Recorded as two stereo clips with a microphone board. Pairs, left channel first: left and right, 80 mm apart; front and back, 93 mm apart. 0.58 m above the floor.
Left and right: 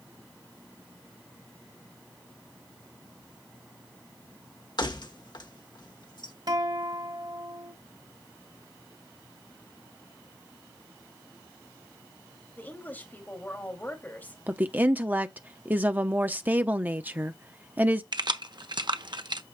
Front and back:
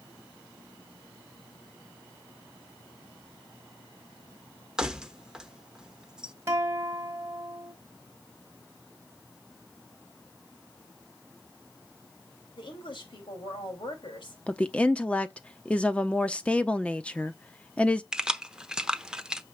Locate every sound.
4.8 s keys jangling: 100° left, 1.1 m
6.5 s a guitar: 120° right, 1.6 m
12.6 s a woman speaking: 25° left, 3.5 m
14.5 s a woman speaking: 55° right, 0.7 m
18.1 s keys jangling: 100° right, 0.8 m